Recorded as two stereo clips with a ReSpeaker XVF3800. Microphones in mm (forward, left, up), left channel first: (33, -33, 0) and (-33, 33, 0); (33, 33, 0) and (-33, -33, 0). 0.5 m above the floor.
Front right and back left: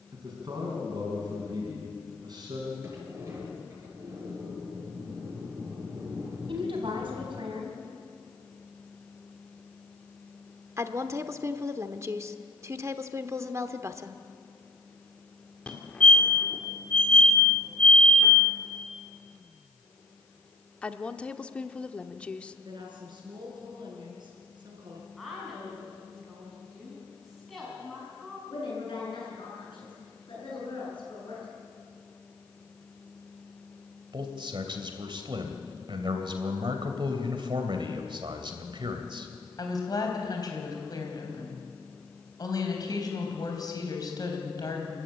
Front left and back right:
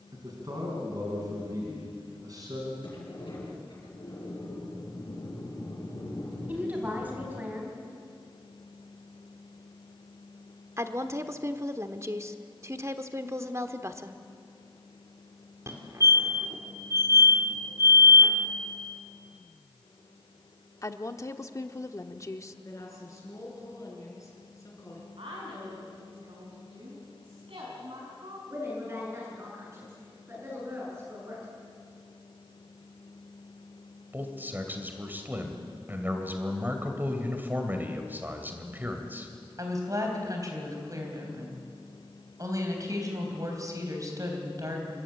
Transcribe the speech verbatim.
At the start of a powerful meeting, a sudden Can you devise the plan? Add one tablespoonful of lemon juice, two tablespoonfuls of melted butter. Add one tablespoonful of lemon juice. Then add some small tall onions, some colour. I know what he's going to do. Spill my coffee. Women were bad enough in all cultures, but little girls were worse. Both sexes were slim, and there was a remarkable uniformity of size and appearance. I was glad the country was clear and open. Only an occasional dwarf cedar stood in the dark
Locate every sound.
0.1 s a man speaking: straight behind, 4.5 m
2.8 s a sliding door: 75° left, 6 m
6.5 s a woman speaking: 155° left, 4 m
10.8 s a woman speaking: straight behind, 1.0 m
15.7 s a fire alarm: 110° right, 2.5 m
20.8 s a woman speaking: 20° left, 0.8 m
22.6 s a woman speaking: 100° left, 5.5 m
25.2 s a woman speaking: 135° right, 4.5 m
28.5 s a woman speaking: 75° right, 7.5 m
34.1 s a man speaking: 160° left, 2.5 m
39.6 s a woman speaking: 85° right, 3.5 m